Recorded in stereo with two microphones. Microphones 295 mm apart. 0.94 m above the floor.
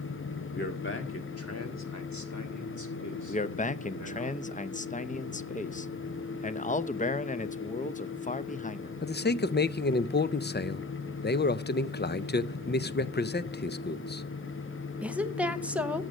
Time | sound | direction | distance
0.5 | a man speaking | 35° left (ahead or behind) | 1.8 m
3.3 | a man speaking | 25° left (ahead or behind) | 0.6 m
9.0 | a man speaking | 35° left (ahead or behind) | 0.5 m
15.0 | a woman speaking | 5° right (ahead or behind) | 0.8 m